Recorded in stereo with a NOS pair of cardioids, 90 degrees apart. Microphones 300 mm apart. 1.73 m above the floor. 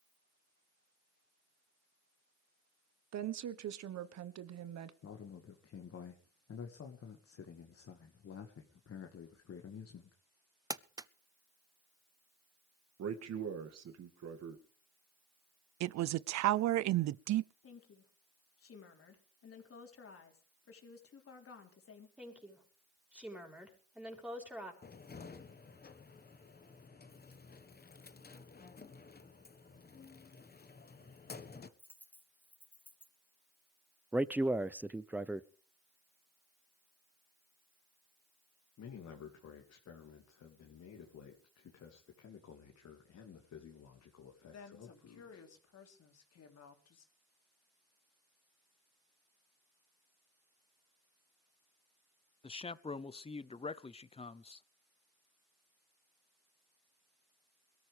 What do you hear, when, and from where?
3.1 s a woman speaking: 60° right, 1.3 m
5.0 s a man speaking: 50° left, 1.8 m
10.7 s crumpling: 10° right, 0.7 m
13.0 s a man speaking: 55° right, 2 m
15.8 s a man speaking: 65° right, 0.6 m
17.6 s a woman speaking: 50° left, 4 m
22.2 s a woman speaking: 5° right, 5.5 m
24.8 s a cupboard door: 30° left, 1.4 m
31.8 s a dropped coin: 5° left, 5 m
34.1 s a man speaking: 5° right, 0.7 m
38.8 s a man speaking: 65° left, 2.5 m
44.5 s a woman speaking: 55° left, 3.5 m
52.4 s a man speaking: 20° left, 0.8 m